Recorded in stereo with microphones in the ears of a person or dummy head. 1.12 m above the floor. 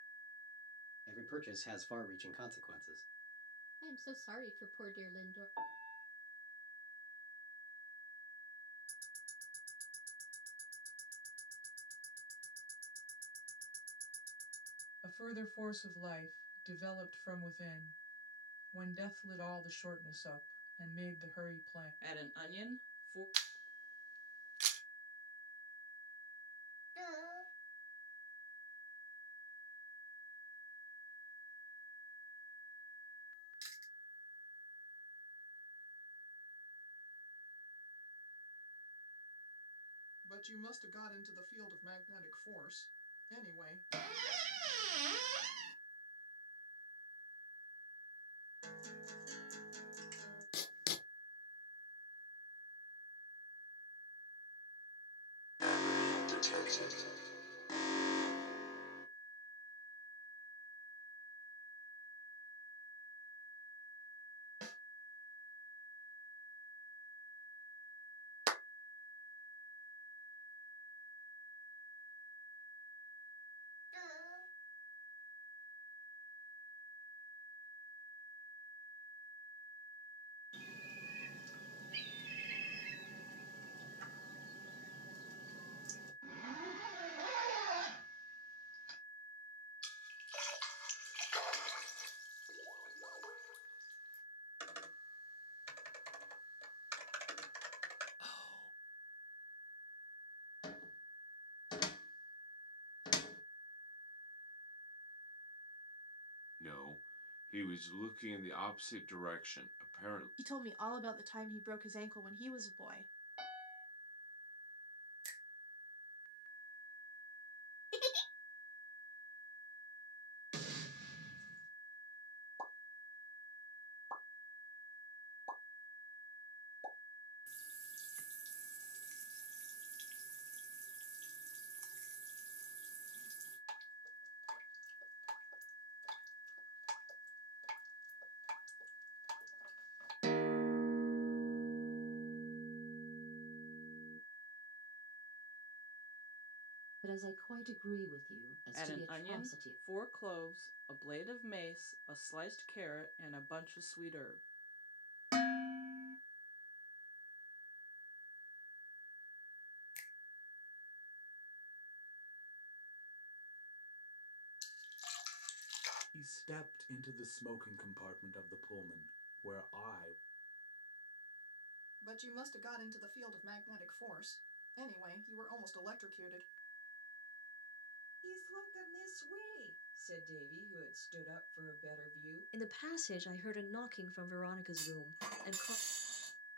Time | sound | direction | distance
1.1 | a man speaking | 10° left (ahead or behind) | 1.3 m
3.8 | a woman speaking | 25° right (ahead or behind) | 0.9 m
5.6 | a piano | 35° right (ahead or behind) | 0.8 m
8.9 | ticking | 20° right (ahead or behind) | 3 m
15.0 | a woman speaking | 20° left (ahead or behind) | 2 m
22.0 | a woman speaking | 60° right (ahead or behind) | 1.8 m
23.3 | a camera shutter | 50° right (ahead or behind) | 0.7 m
26.9 | a child speaking | 20° right (ahead or behind) | 2.5 m
33.6 | chewing | 25° right (ahead or behind) | 1.7 m
40.2 | a woman speaking | 30° left (ahead or behind) | 2 m
43.9 | a squeak | 50° right (ahead or behind) | 0.6 m
48.6 | a guitar | 75° right (ahead or behind) | 1.8 m
50.5 | writing | 45° left (ahead or behind) | 0.7 m
55.6 | an alarm | 20° left (ahead or behind) | 1.0 m
64.6 | a snare drum | 50° right (ahead or behind) | 2.5 m
68.5 | a clap | 45° right (ahead or behind) | 1.4 m
73.9 | a child speaking | 85° right | 2.5 m
80.5 | a bird | 75° right (ahead or behind) | 1.6 m
86.2 | a zipper | 40° right (ahead or behind) | 1.1 m
89.8 | a splash | 10° left (ahead or behind) | 1.2 m
94.6 | typing on a keyboard | 20° right (ahead or behind) | 3 m
98.2 | whispering | 35° left (ahead or behind) | 1.3 m
100.6 | a cupboard door | 20° left (ahead or behind) | 1.2 m
106.6 | a man speaking | 5° left (ahead or behind) | 0.8 m
110.4 | a woman speaking | 10° right (ahead or behind) | 1.1 m
113.4 | a piano | 10° right (ahead or behind) | 0.7 m
115.2 | a finger snap | 80° right | 1.9 m
117.9 | a giggle | 50° left (ahead or behind) | 0.6 m
120.5 | an explosion | 55° right (ahead or behind) | 1.0 m
122.6 | a pop | 15° right (ahead or behind) | 1.8 m
127.5 | a running tap | 35° right (ahead or behind) | 0.7 m
133.7 | dripping | 25° right (ahead or behind) | 2.5 m
140.2 | a guitar | 45° right (ahead or behind) | 0.8 m
147.0 | a woman speaking | 65° right (ahead or behind) | 0.9 m
148.7 | a woman speaking | 10° left (ahead or behind) | 0.5 m
155.3 | dishes clattering | 50° right (ahead or behind) | 2.0 m
159.9 | a finger snap | 50° left (ahead or behind) | 0.7 m
164.6 | a splash | 55° left (ahead or behind) | 0.7 m
166.1 | a man speaking | 20° left (ahead or behind) | 0.7 m
172.0 | a woman speaking | 80° right | 2 m
178.2 | a woman speaking | 80° right | 1.8 m
182.5 | a woman speaking | 45° left (ahead or behind) | 0.6 m
184.8 | a clunk | 35° right (ahead or behind) | 2.5 m